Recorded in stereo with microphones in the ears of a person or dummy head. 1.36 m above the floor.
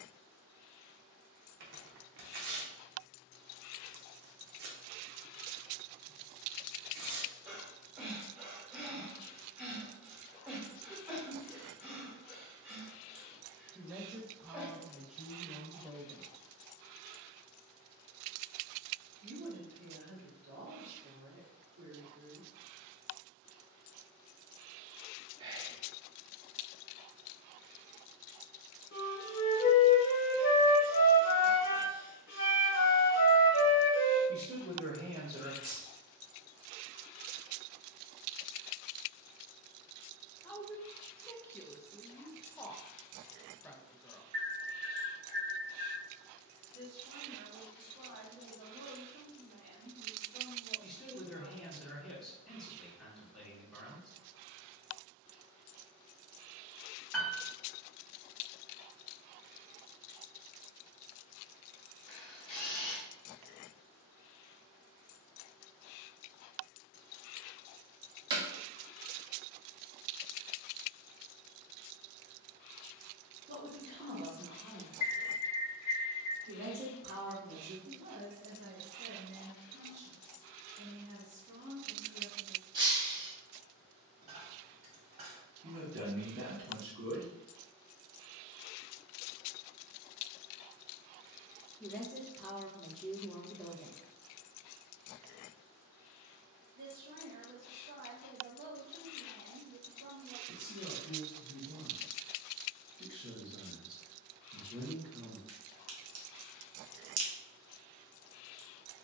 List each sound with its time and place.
1.6 s tearing paper: 65° right (ahead or behind), 0.7 m
7.5 s breathing: 5° right (ahead or behind), 1.4 m
13.8 s a woman speaking: centre (ahead or behind), 0.6 m
19.2 s a woman speaking: 75° right (ahead or behind), 1.4 m
25.4 s whispering: 25° right (ahead or behind), 0.8 m
28.9 s a flute: 50° left (ahead or behind), 0.9 m
34.3 s a man speaking: 35° right (ahead or behind), 0.7 m
35.6 s keys jangling: 75° right (ahead or behind), 1.3 m
40.4 s a woman speaking: 10° left (ahead or behind), 0.5 m
44.3 s an alarm: 35° right (ahead or behind), 1.7 m
46.7 s a woman speaking: 60° right (ahead or behind), 1.4 m
50.8 s a man speaking: centre (ahead or behind), 1.3 m
57.1 s a piano: 5° left (ahead or behind), 0.8 m
62.1 s a camera shutter: 25° left (ahead or behind), 1.2 m
68.3 s hammering: 35° right (ahead or behind), 0.6 m
73.5 s a woman speaking: 35° right (ahead or behind), 1.3 m
75.0 s an alarm: 40° left (ahead or behind), 1.4 m
76.5 s a woman speaking: 70° right (ahead or behind), 1.9 m
77.8 s a woman speaking: 35° right (ahead or behind), 1.5 m
82.7 s breaking glass: 25° right (ahead or behind), 1.5 m
84.2 s a dropped coin: 50° right (ahead or behind), 1.8 m
85.6 s a man speaking: 70° right (ahead or behind), 1.3 m
91.8 s a woman speaking: centre (ahead or behind), 0.9 m
96.8 s a woman speaking: 55° right (ahead or behind), 0.5 m
100.5 s a man speaking: 30° right (ahead or behind), 0.9 m
105.5 s a crack: 85° right, 1.0 m